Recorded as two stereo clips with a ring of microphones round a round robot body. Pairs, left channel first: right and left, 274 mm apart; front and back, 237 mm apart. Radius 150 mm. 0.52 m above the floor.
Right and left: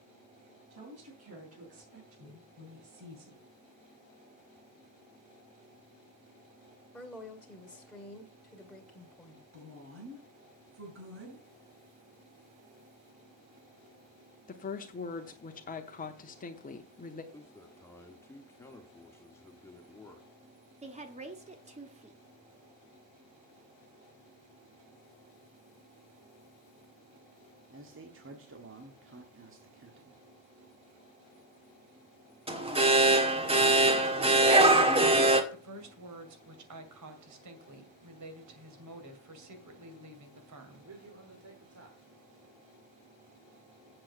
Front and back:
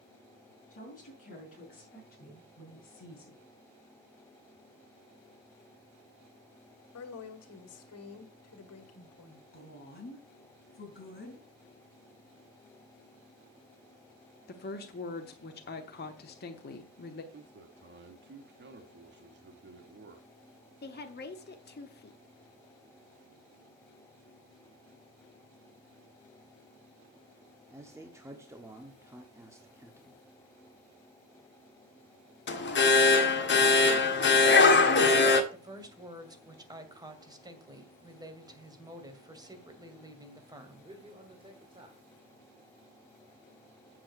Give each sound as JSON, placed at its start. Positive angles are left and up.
{"t": 0.7, "sound": "a woman speaking", "azimuth_deg": 55, "distance_m": 4.5}
{"t": 6.9, "sound": "a woman speaking", "azimuth_deg": 5, "distance_m": 2.5}
{"t": 9.5, "sound": "a woman speaking", "azimuth_deg": 45, "distance_m": 6.0}
{"t": 14.5, "sound": "a woman speaking", "azimuth_deg": -35, "distance_m": 1.0}
{"t": 17.3, "sound": "a man speaking", "azimuth_deg": -165, "distance_m": 1.3}
{"t": 20.8, "sound": "a woman speaking", "azimuth_deg": 30, "distance_m": 1.2}
{"t": 27.7, "sound": "a man speaking", "azimuth_deg": 105, "distance_m": 1.4}
{"t": 32.5, "sound": "an alarm", "azimuth_deg": 25, "distance_m": 1.8}
{"t": 35.5, "sound": "a woman speaking", "azimuth_deg": 105, "distance_m": 2.5}
{"t": 40.8, "sound": "a man speaking", "azimuth_deg": 115, "distance_m": 2.0}